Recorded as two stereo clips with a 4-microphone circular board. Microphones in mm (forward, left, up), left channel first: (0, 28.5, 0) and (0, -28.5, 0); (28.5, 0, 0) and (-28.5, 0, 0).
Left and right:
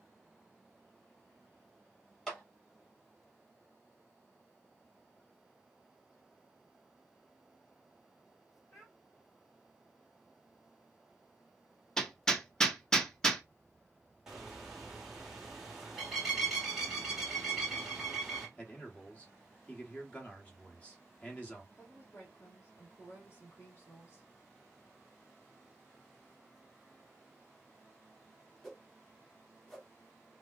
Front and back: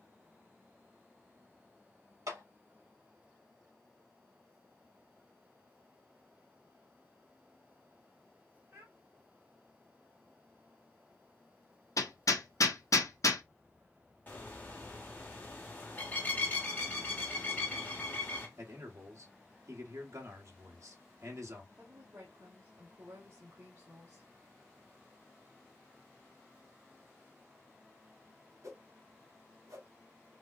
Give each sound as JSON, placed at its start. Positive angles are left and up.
{"t": 2.3, "sound": "a clap", "azimuth_deg": 170, "distance_m": 1.8}
{"t": 8.7, "sound": "a child speaking", "azimuth_deg": 150, "distance_m": 2.5}
{"t": 12.0, "sound": "hammering", "azimuth_deg": 10, "distance_m": 0.7}
{"t": 14.3, "sound": "a bird", "azimuth_deg": -15, "distance_m": 1.3}
{"t": 18.6, "sound": "a man speaking", "azimuth_deg": 155, "distance_m": 1.4}
{"t": 21.7, "sound": "a woman speaking", "azimuth_deg": 145, "distance_m": 1.8}
{"t": 28.6, "sound": "a whoosh", "azimuth_deg": 175, "distance_m": 0.9}